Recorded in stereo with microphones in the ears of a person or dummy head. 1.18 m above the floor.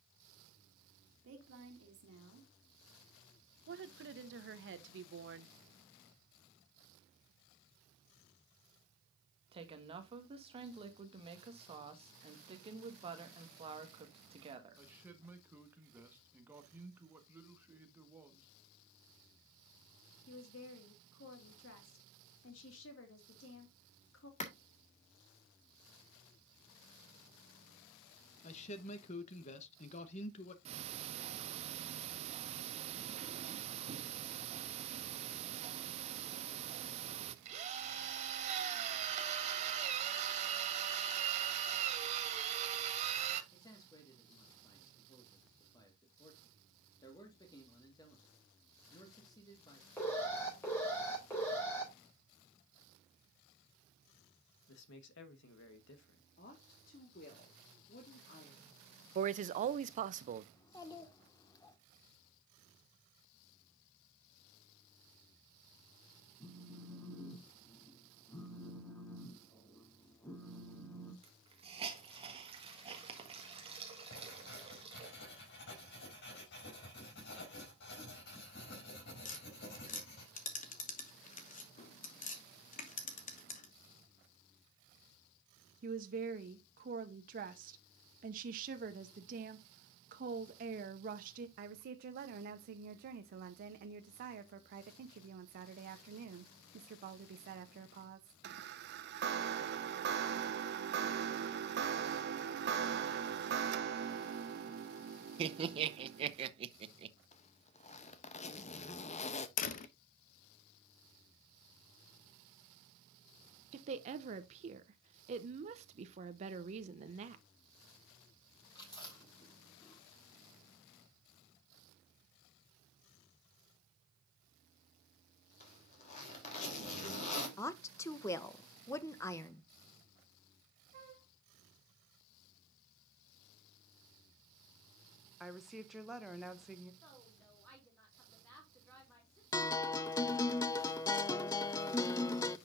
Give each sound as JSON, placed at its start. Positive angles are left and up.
{"t": 1.2, "sound": "a woman speaking", "side_deg": -75, "distance_m": 2.0}
{"t": 3.7, "sound": "a woman speaking", "side_deg": -60, "distance_m": 0.8}
{"t": 9.5, "sound": "a woman speaking", "side_deg": -35, "distance_m": 1.5}
{"t": 14.8, "sound": "a man speaking", "side_deg": -15, "distance_m": 1.4}
{"t": 20.3, "sound": "a woman speaking", "side_deg": 75, "distance_m": 1.9}
{"t": 24.4, "sound": "a clap", "side_deg": 35, "distance_m": 1.7}
{"t": 28.4, "sound": "a man speaking", "side_deg": 45, "distance_m": 1.0}
{"t": 30.6, "sound": "ticking", "side_deg": -35, "distance_m": 0.9}
{"t": 37.5, "sound": "a drill", "side_deg": -35, "distance_m": 2.0}
{"t": 43.5, "sound": "a man speaking", "side_deg": 25, "distance_m": 1.6}
{"t": 50.0, "sound": "an alarm", "side_deg": 10, "distance_m": 3.5}
{"t": 54.7, "sound": "a man speaking", "side_deg": 70, "distance_m": 1.3}
{"t": 56.4, "sound": "a woman speaking", "side_deg": 50, "distance_m": 1.6}
{"t": 59.1, "sound": "a man speaking", "side_deg": -45, "distance_m": 0.5}
{"t": 60.5, "sound": "a child speaking", "side_deg": 30, "distance_m": 1.6}
{"t": 66.4, "sound": "a phone buzzing", "side_deg": 5, "distance_m": 1.6}
{"t": 71.2, "sound": "a hiss", "side_deg": -35, "distance_m": 1.6}
{"t": 74.1, "sound": "writing", "side_deg": 70, "distance_m": 5.0}
{"t": 79.2, "sound": "tapping", "side_deg": 40, "distance_m": 1.1}
{"t": 85.8, "sound": "a woman speaking", "side_deg": -40, "distance_m": 0.8}
{"t": 91.6, "sound": "a woman speaking", "side_deg": -55, "distance_m": 0.8}
{"t": 98.4, "sound": "a chime", "side_deg": -60, "distance_m": 0.6}
{"t": 105.4, "sound": "laughter", "side_deg": -30, "distance_m": 0.7}
{"t": 107.3, "sound": "a zipper", "side_deg": 30, "distance_m": 0.7}
{"t": 109.6, "sound": "a door slam", "side_deg": 40, "distance_m": 0.6}
{"t": 113.7, "sound": "a woman speaking", "side_deg": -30, "distance_m": 0.5}
{"t": 118.8, "sound": "chewing", "side_deg": 30, "distance_m": 4.5}
{"t": 125.6, "sound": "a zipper", "side_deg": 45, "distance_m": 3.0}
{"t": 127.6, "sound": "a woman speaking", "side_deg": 20, "distance_m": 0.7}
{"t": 130.9, "sound": "a flute", "side_deg": -35, "distance_m": 1.2}
{"t": 135.4, "sound": "a woman speaking", "side_deg": -5, "distance_m": 0.9}
{"t": 137.0, "sound": "a woman speaking", "side_deg": 15, "distance_m": 3.0}
{"t": 139.5, "sound": "a guitar", "side_deg": 25, "distance_m": 0.5}